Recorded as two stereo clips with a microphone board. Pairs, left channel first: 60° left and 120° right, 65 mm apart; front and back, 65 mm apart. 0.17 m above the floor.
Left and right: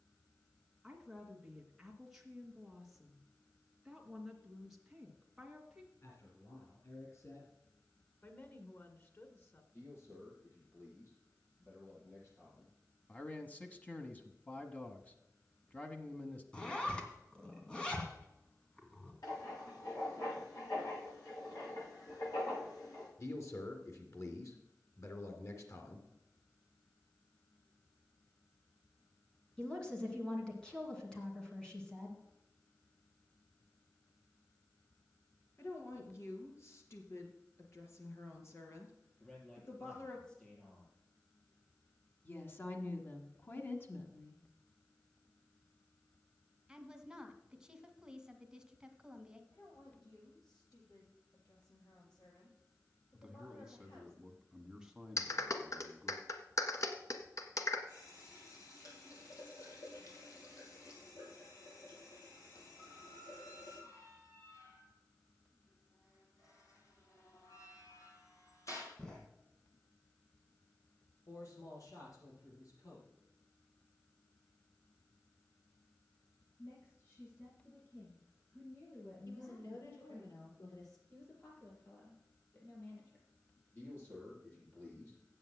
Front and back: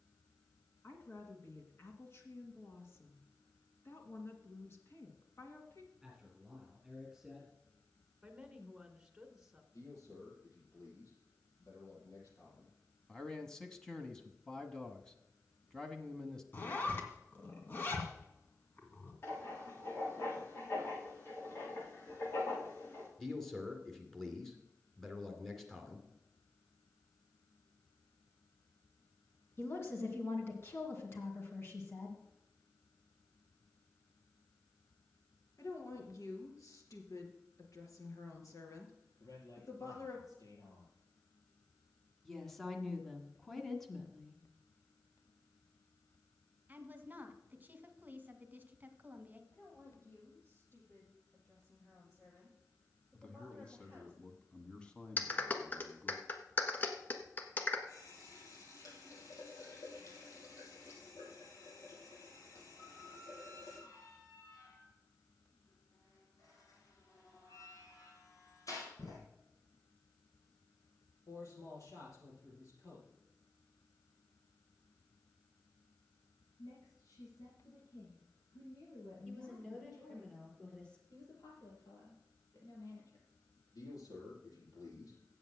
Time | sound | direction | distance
0.8 | a woman speaking | 35° right | 2 m
6.0 | a man speaking | 95° left | 3.5 m
8.2 | a woman speaking | 100° left | 1.6 m
9.7 | a man speaking | 15° left | 6 m
13.1 | a man speaking | 70° left | 1.1 m
16.5 | a zipper | straight ahead | 1.9 m
19.2 | writing | 45° left | 7 m
23.2 | a man speaking | 85° left | 2.5 m
29.6 | a woman speaking | 10° right | 2.0 m
35.6 | a woman speaking | 20° left | 2.5 m
39.2 | a man speaking | 15° right | 7 m
42.2 | a woman speaking | 85° left | 1.6 m
46.7 | a woman speaking | 175° left | 1.3 m
49.5 | a woman speaking | 50° left | 7.5 m
53.1 | a man speaking | 50° right | 1.4 m
55.2 | a clap | 55° left | 1.3 m
57.9 | a running tap | 30° left | 4 m
62.8 | a squeak | 25° left | 3 m
69.0 | a door slam | 20° right | 5 m
71.3 | a man speaking | 30° left | 5 m
76.6 | a woman speaking | 5° left | 6.5 m
79.2 | a woman speaking | 75° left | 4.5 m
81.1 | a woman speaking | 10° left | 5.5 m
83.7 | a man speaking | straight ahead | 5.5 m